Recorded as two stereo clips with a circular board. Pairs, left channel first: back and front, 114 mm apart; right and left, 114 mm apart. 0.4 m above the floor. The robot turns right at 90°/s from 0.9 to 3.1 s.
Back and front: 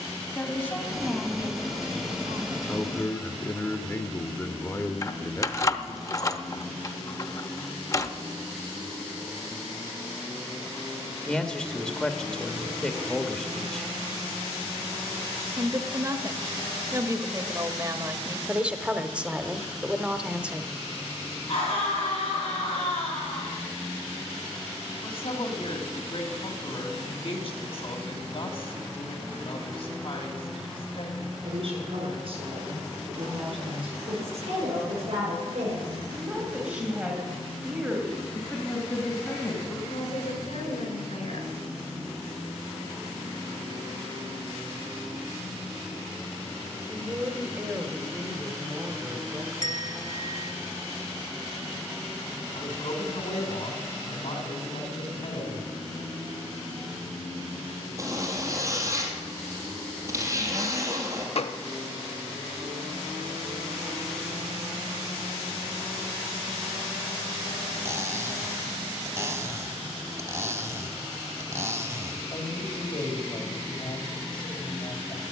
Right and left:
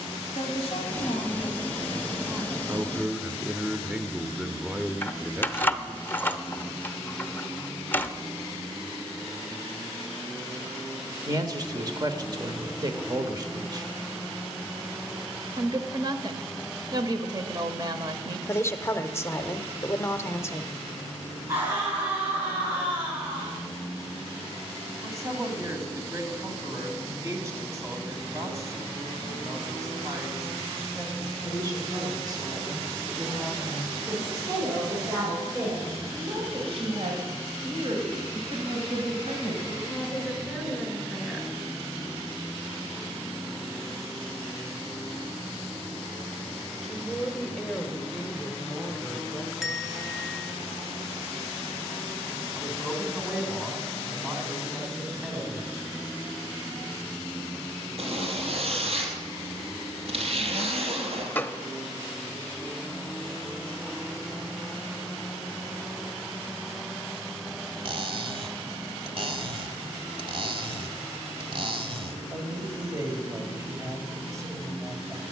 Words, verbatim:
There is something almost outer and inner mingled and vilely connected. The answers to his questions were in thick, vulgar speech. And good for nothing. Nobody would take an old man like me. Felicia colored slightly, but would not answer. For several years, the great conqueror engaged himself in gossip about his pirates. Felicia colored slightly, but would not answer. The tail of that fish. What if she had ears? You couldn't have to be pregnant. Because there's a feather in her hair. She wore the air of being with all her aggression. I was broken her way off, and thought I was like independent. Uneasy days like he had, considering not back.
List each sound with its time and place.
0.3 s a woman speaking: 110° right, 3 m; by 2.6 s 45° left, 3 m
2.7 s a man speaking: 120° left, 0.8 m; by 6.0 s 160° left, 0.8 m
5.0 s keys jangling: 150° right, 0.7 m
11.3 s a man speaking: 100° left, 1.2 m
15.6 s a woman speaking: 50° left, 1.2 m
18.5 s a woman speaking: 70° right, 0.8 m
21.5 s a scream: 140° left, 4.5 m
25.0 s a woman speaking: 150° left, 2.5 m
31.4 s a woman speaking: 35° left, 7 m
34.1 s a woman speaking: 30° left, 7.5 m
36.1 s a woman speaking: 75° left, 2.5 m
38.4 s a woman speaking: 115° left, 3 m
39.9 s a woman speaking: 175° left, 4 m
46.8 s a woman speaking: 5° right, 1.3 m
49.6 s a bell: straight behind, 1.0 m
52.5 s a man speaking: 170° left, 3 m
58.0 s a zipper: 65° left, 3 m
61.4 s a gunshot: 160° right, 0.6 m
67.8 s cutlery clinking: 60° left, 0.9 m
72.3 s a man speaking: 145° left, 2.5 m